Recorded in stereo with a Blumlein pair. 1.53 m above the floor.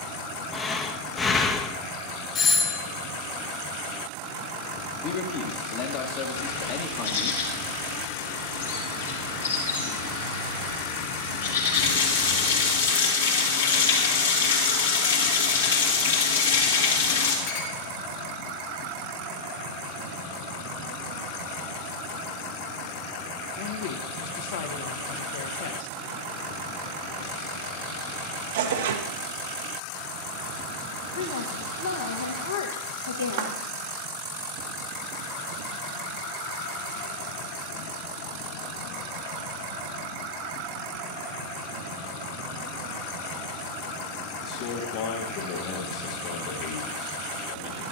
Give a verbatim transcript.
We refuse to lend our services to any party. So flying from the lens since one of the eighties.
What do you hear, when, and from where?
0.5 s breathing: 15° left, 0.8 m
2.4 s a doorbell: 25° left, 1.0 m
5.0 s a man speaking: 45° left, 1.5 m
6.4 s a bird: 65° left, 2.5 m
11.7 s a running tap: 65° left, 2.5 m
17.5 s a clink: 45° left, 2.5 m
23.6 s a man speaking: 55° left, 1.0 m
28.5 s tearing paper: 60° right, 0.8 m
31.1 s a woman speaking: 70° left, 1.6 m
33.3 s a clap: 50° right, 1.0 m
44.4 s a man speaking: 40° left, 2 m